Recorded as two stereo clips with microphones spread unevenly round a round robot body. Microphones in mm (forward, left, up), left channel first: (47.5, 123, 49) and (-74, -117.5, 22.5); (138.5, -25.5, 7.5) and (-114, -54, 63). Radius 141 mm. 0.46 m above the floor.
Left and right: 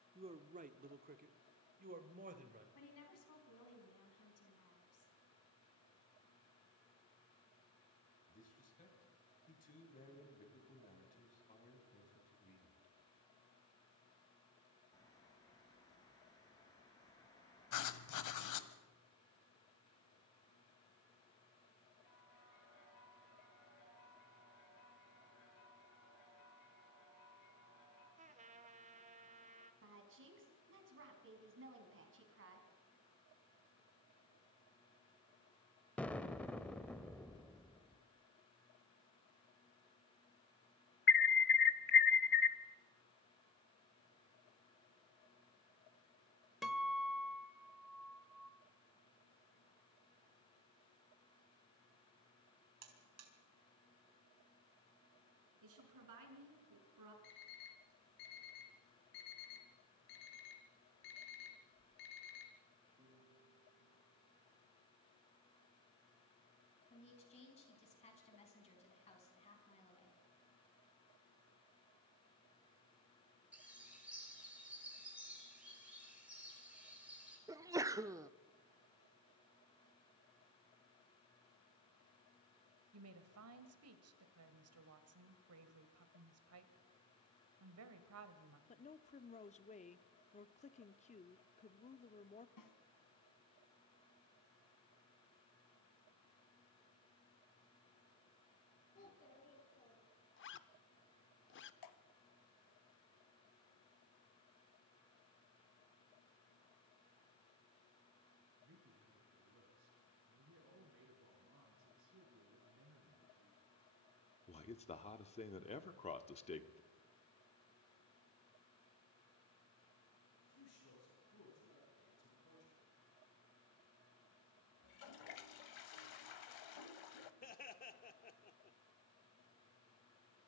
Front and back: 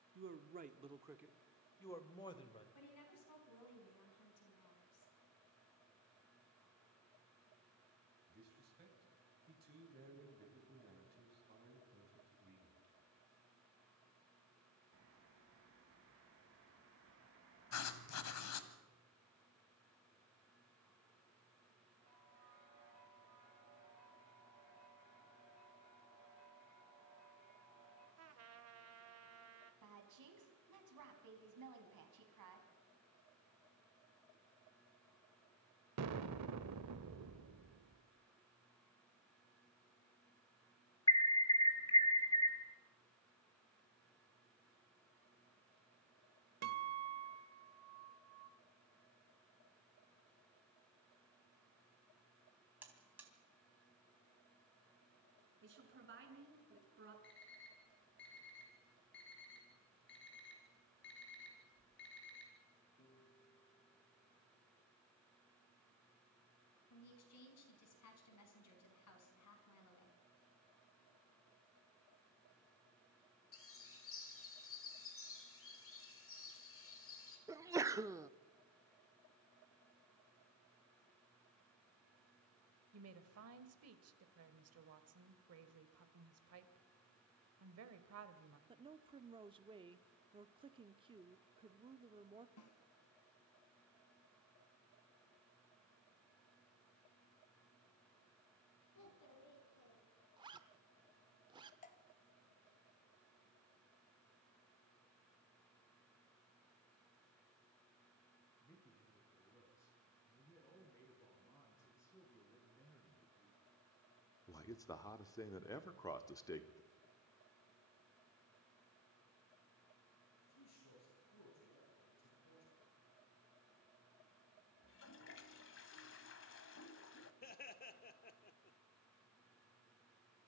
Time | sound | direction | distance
0.1 | a man speaking | 165° right | 1.1 m
2.8 | a woman speaking | 25° left | 5.5 m
8.3 | a man speaking | 125° left | 4.5 m
14.9 | a bird | 140° left | 4.5 m
17.7 | writing | 35° left | 1.3 m
22.0 | a bell | 70° left | 9 m
28.2 | a trumpet | 165° right | 1.8 m
29.8 | a woman speaking | 160° right | 5 m
36.0 | an explosion | 150° left | 1.2 m
41.1 | an alarm | 40° left | 1.3 m
46.6 | a guitar | 155° left | 1.9 m
52.8 | a buzzer | 90° right | 3.5 m
55.6 | a woman speaking | 130° right | 5.5 m
57.2 | an alarm clock | 55° left | 4 m
63.0 | a piano | 50° right | 8 m
66.9 | a woman speaking | 5° right | 5 m
73.5 | a bird | 30° right | 4 m
77.5 | a sneeze | 80° right | 0.7 m
82.9 | a woman speaking | 140° right | 2 m
88.7 | a woman speaking | 110° left | 0.9 m
92.6 | a snare drum | 40° left | 1.9 m
99.0 | a child speaking | straight ahead | 4.5 m
100.4 | a zipper | 105° left | 0.9 m
101.8 | dripping | 65° left | 1.2 m
108.6 | a man speaking | 75° right | 6 m
114.5 | a man speaking | 15° left | 1.1 m
120.4 | a man speaking | 25° left | 9.5 m
124.8 | a toilet flushing | 50° left | 1.0 m
127.4 | laughter | 10° left | 1.2 m